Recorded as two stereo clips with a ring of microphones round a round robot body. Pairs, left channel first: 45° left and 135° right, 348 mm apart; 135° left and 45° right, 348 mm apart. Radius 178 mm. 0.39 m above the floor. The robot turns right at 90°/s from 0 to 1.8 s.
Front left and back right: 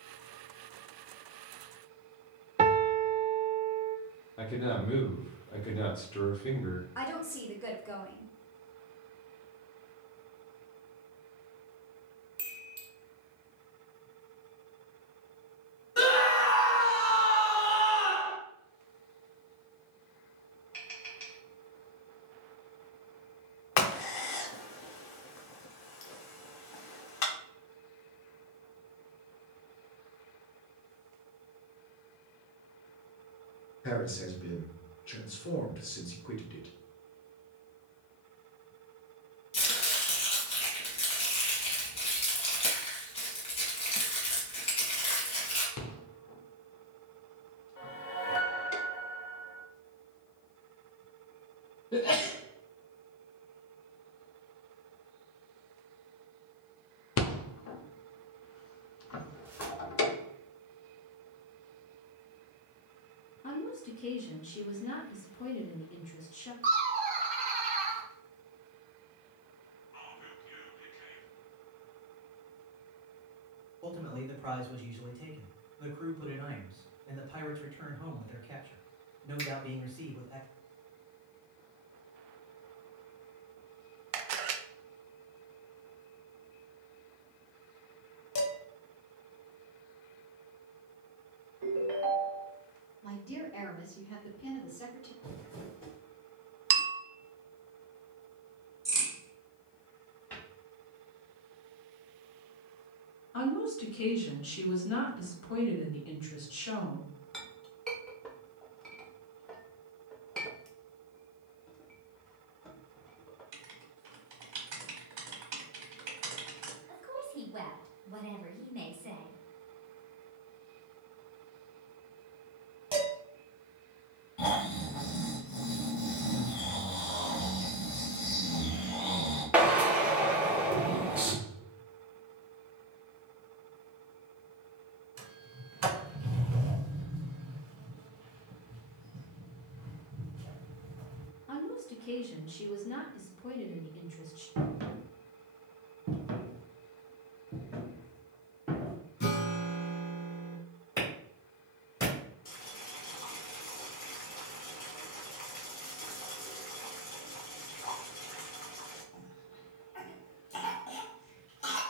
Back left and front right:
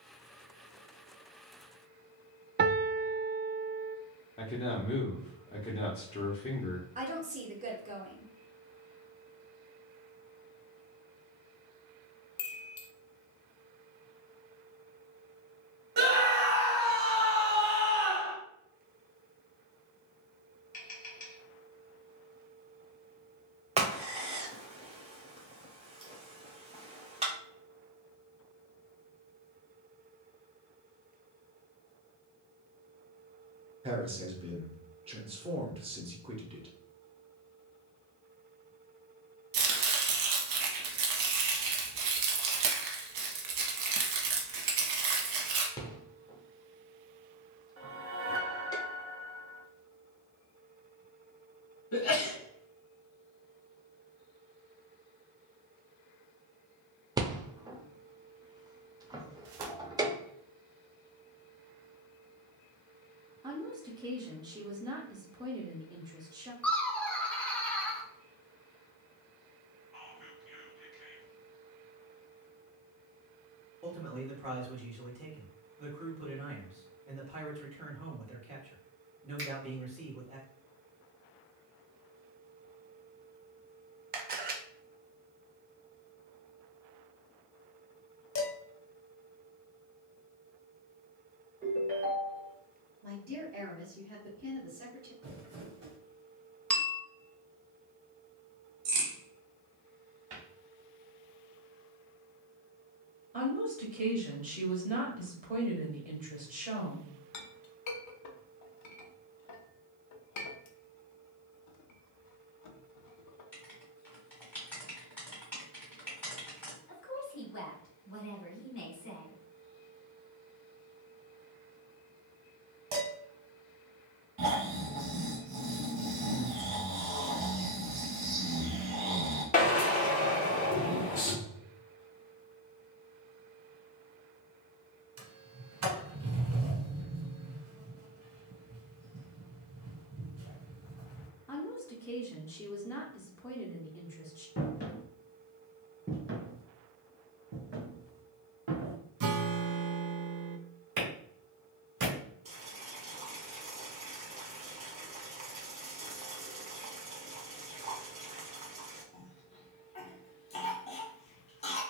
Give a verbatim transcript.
I could not move. I could not stir a finger. I don't see the good of going. Paris has been transformed since he quitted it. On most occasions, she was not disappointed in the interest shown. Ultimately, the prize was usually taken. The crew put in irons, and the pirates returned home with their capture, no doubt being received with ex- My dear Aramis, you have the pen of the secretary. On most occasions, she was not disappointed in the interest shown. Of course he wept, whatever he may say. Occasion, she was not disappointed in the interest shown.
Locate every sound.
2.6 s a piano: 80° right, 0.5 m
4.4 s a man speaking: 95° left, 0.8 m
7.0 s a woman speaking: 25° right, 0.9 m
12.4 s a chime: 165° left, 0.6 m
16.0 s a scream: 10° left, 1.8 m
20.7 s tapping: 125° left, 1.3 m
23.8 s a crack: 25° left, 0.7 m
33.8 s a man speaking: 20° left, 0.9 m
39.5 s chopping: 30° right, 0.9 m
45.8 s a rattle: 60° left, 0.7 m
47.8 s a whoosh: 10° left, 0.7 m
51.9 s a sneeze: 115° left, 1.2 m
57.2 s a rattle: 30° left, 0.5 m
59.5 s tearing paper: 50° right, 0.7 m
63.4 s a woman speaking: 15° left, 0.8 m
66.6 s laughter: 145° right, 0.8 m
69.9 s whispering: 45° left, 1.6 m
73.8 s a man speaking: 75° right, 1.3 m
79.4 s a finger snap: 20° right, 1.5 m
84.1 s a camera shutter: 105° right, 0.5 m
88.3 s dishes clattering: 90° left, 0.8 m
91.6 s a ringtone: 110° right, 1.4 m
93.0 s a woman speaking: 10° right, 1.4 m
95.2 s crumpling: 25° right, 1.8 m
96.7 s a bell: 140° right, 0.8 m
98.8 s a crack: 45° right, 1.8 m
100.3 s a cupboard door: 40° right, 1.5 m
103.3 s a woman speaking: 15° left, 1.5 m
107.3 s a clink: 135° left, 0.7 m
113.5 s writing: 140° right, 1.5 m
116.9 s a woman speaking: 170° left, 1.5 m
122.9 s dishes clattering: 50° right, 1.9 m
124.4 s snoring: 10° left, 1.7 m
129.5 s a drill: 145° left, 1.1 m
135.2 s a sliding door: 90° right, 1.1 m
141.5 s a woman speaking: 65° left, 0.8 m
144.6 s footsteps: 160° right, 1.2 m; by 149.0 s 40° right, 1.7 m
149.2 s a guitar: 15° right, 0.6 m
151.0 s a clap: 35° right, 1.6 m
152.4 s boiling: 5° left, 0.9 m
159.1 s a cough: 90° left, 0.8 m